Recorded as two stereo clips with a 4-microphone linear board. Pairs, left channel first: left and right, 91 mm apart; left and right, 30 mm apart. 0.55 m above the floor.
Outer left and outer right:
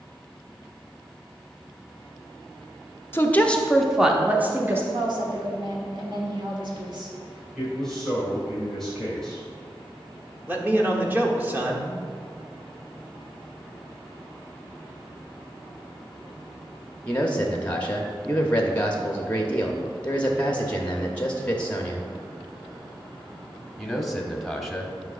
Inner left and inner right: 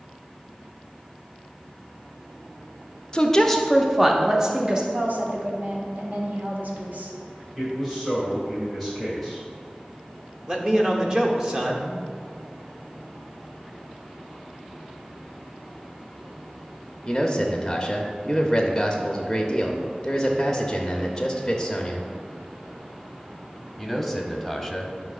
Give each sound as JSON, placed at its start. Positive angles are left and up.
{"t": 3.1, "sound": "a woman speaking", "side_deg": 25, "distance_m": 0.8}
{"t": 4.9, "sound": "a woman speaking", "side_deg": -55, "distance_m": 1.6}
{"t": 7.6, "sound": "a man speaking", "side_deg": 0, "distance_m": 2.5}
{"t": 10.5, "sound": "a man speaking", "side_deg": -20, "distance_m": 1.1}
{"t": 17.1, "sound": "a man speaking", "side_deg": 15, "distance_m": 0.8}
{"t": 23.8, "sound": "a man speaking", "side_deg": 0, "distance_m": 1.1}